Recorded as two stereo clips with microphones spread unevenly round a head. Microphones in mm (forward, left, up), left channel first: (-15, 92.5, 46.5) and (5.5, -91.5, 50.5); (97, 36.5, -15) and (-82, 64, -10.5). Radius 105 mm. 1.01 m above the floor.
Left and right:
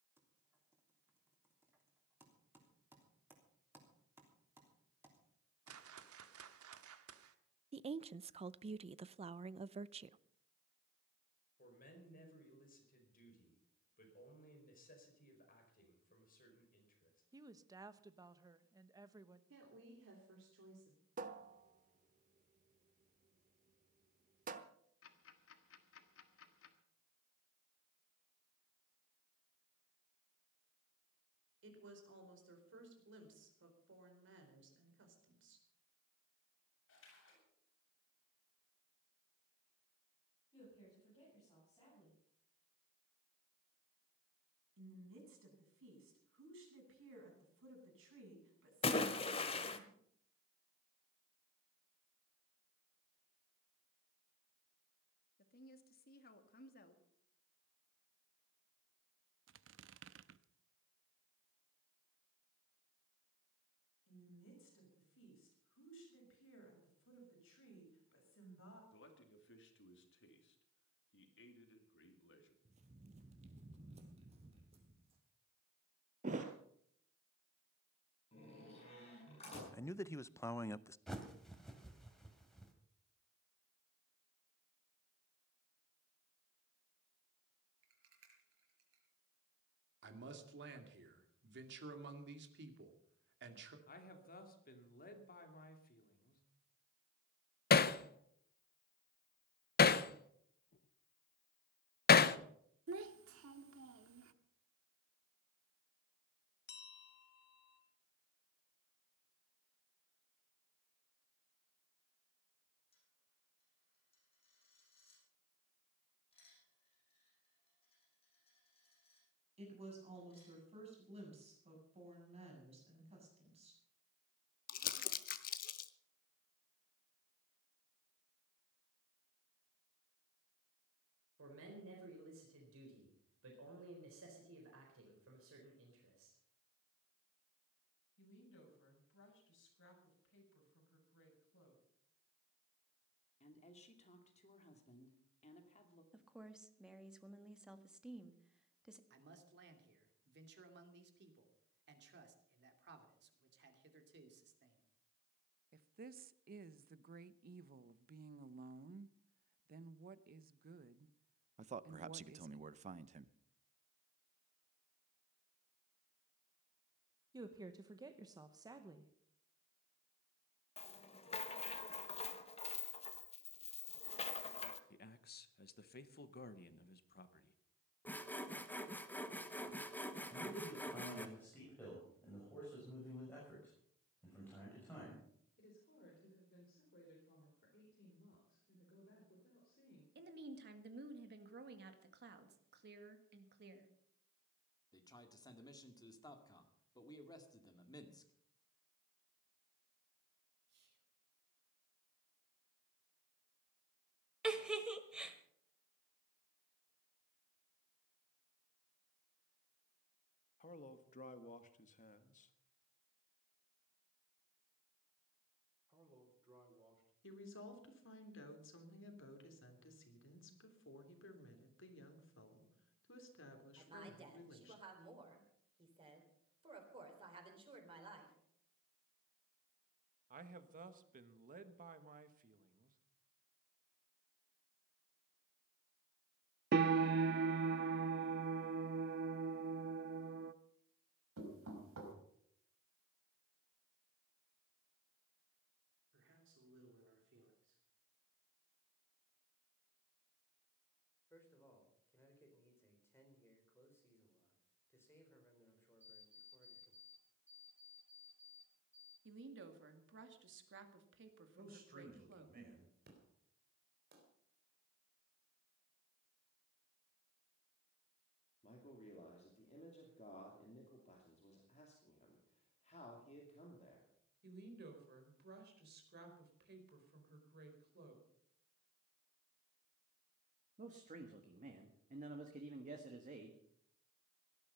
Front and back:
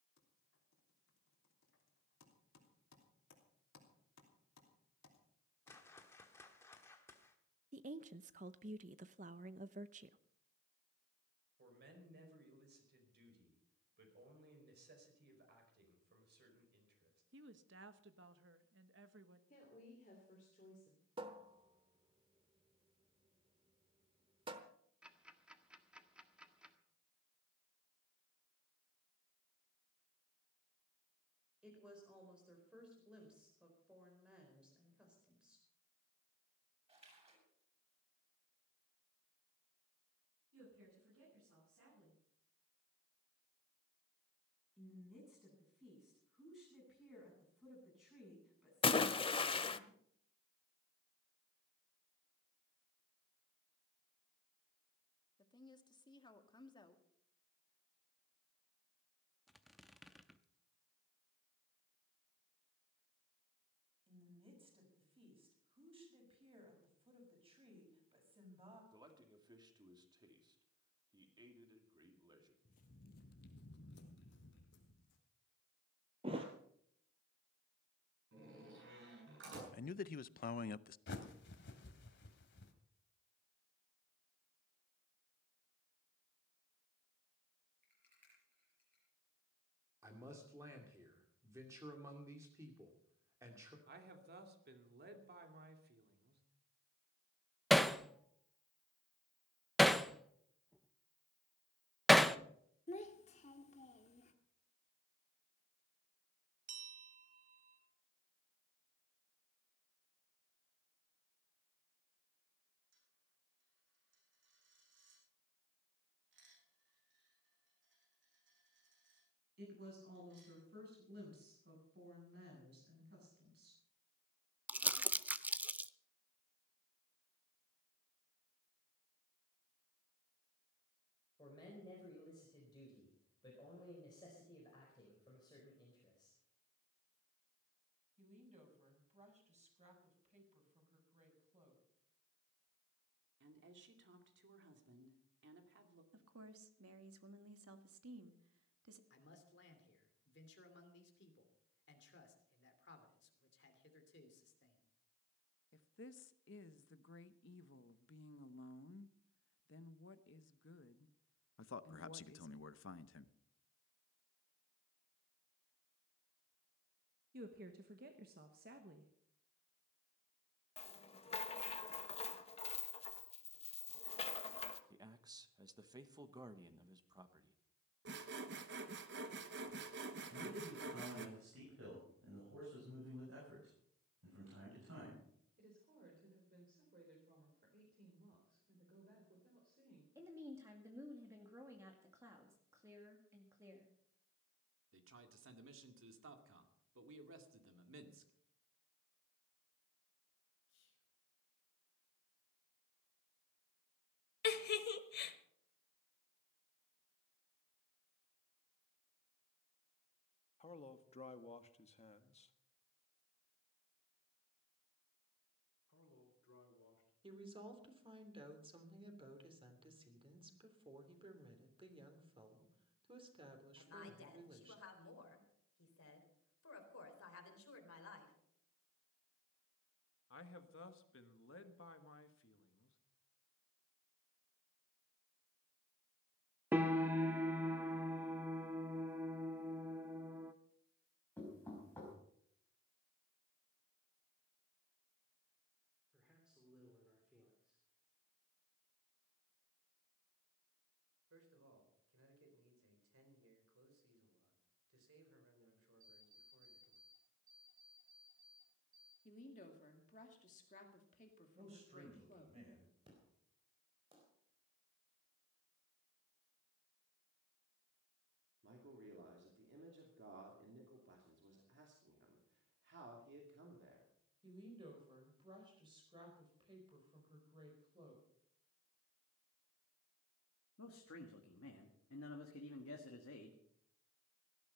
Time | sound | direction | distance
0.2 | typing on a keyboard | 5° right | 3 m
5.7 | a whoosh | 85° right | 1.2 m
7.7 | a woman speaking | 140° right | 0.6 m
11.6 | a man speaking | 140° left | 5 m
17.3 | a woman speaking | 155° right | 1.1 m
19.5 | a woman speaking | 65° right | 3 m
21.2 | a cupboard door | 130° right | 1.0 m
25.0 | ticking | 85° left | 1.6 m
31.6 | a woman speaking | 105° right | 4.5 m
36.9 | a splash | 115° left | 7.5 m
40.5 | a woman speaking | 170° left | 9.5 m
44.8 | a woman speaking | 100° right | 8 m
48.8 | a splash | 40° left | 1.0 m
55.4 | a woman speaking | 55° left | 1.9 m
59.5 | a squeak | 100° right | 0.6 m
64.1 | a woman speaking | 110° left | 6.5 m
68.9 | a man speaking | 105° left | 3 m
72.7 | footsteps | 40° right | 1.3 m
76.2 | a thud | 130° right | 1.8 m
78.3 | a door slam | 155° left | 7.5 m
79.7 | a man speaking | 25° left | 0.6 m
81.1 | a bird | 10° left | 2.0 m
87.8 | a rattle | 90° right | 6 m
90.0 | a man speaking | 110° right | 2.5 m
93.9 | a man speaking | 140° left | 2.5 m
97.7 | hammering | 80° left | 0.8 m
102.9 | a child speaking | 70° right | 1.3 m
106.7 | a bell | 130° left | 2.0 m
112.9 | a dropped coin | 160° left | 7 m
119.6 | a woman speaking | 140° right | 8 m
124.7 | crumpling | 95° left | 0.7 m
131.4 | a man speaking | 80° right | 4 m
138.2 | a woman speaking | 120° left | 6.5 m
143.4 | a woman speaking | 150° left | 2.5 m
146.1 | a woman speaking | 170° right | 1.5 m
149.1 | a man speaking | 50° right | 2.5 m
155.7 | a woman speaking | 45° right | 0.8 m
161.6 | a man speaking | 30° right | 0.6 m
167.3 | a woman speaking | 150° right | 1.1 m
170.8 | a rattle | 45° left | 1.3 m
174.9 | a man speaking | 105° left | 1.3 m
178.1 | sawing | 175° left | 1.3 m
180.3 | a man speaking | 175° left | 6.5 m
185.6 | a woman speaking | 135° left | 4.5 m
190.2 | a woman speaking | 110° right | 2 m
194.9 | a man speaking | 170° left | 2 m
200.7 | whispering | 45° right | 5.5 m
204.4 | a giggle | straight ahead | 1.1 m
210.6 | a man speaking | 45° left | 1.3 m
215.9 | a man speaking | 20° right | 4.5 m
217.2 | a woman speaking | 110° left | 3 m
223.8 | a woman speaking | 20° right | 4 m
230.3 | a man speaking | 40° right | 1.4 m
236.7 | a piano | 110° right | 0.6 m
241.4 | knocking | 90° right | 4.5 m
246.1 | a man speaking | 100° right | 3.5 m
251.3 | a man speaking | 175° left | 4.5 m
256.0 | an alarm clock | 175° left | 9.5 m
259.2 | a woman speaking | 65° right | 2.5 m
261.6 | a man speaking | 125° right | 4.5 m
263.1 | an explosion | 125° right | 4 m
268.6 | a man speaking | 150° left | 3 m
274.4 | a woman speaking | 120° right | 4.5 m
280.8 | a man speaking | 30° right | 1.6 m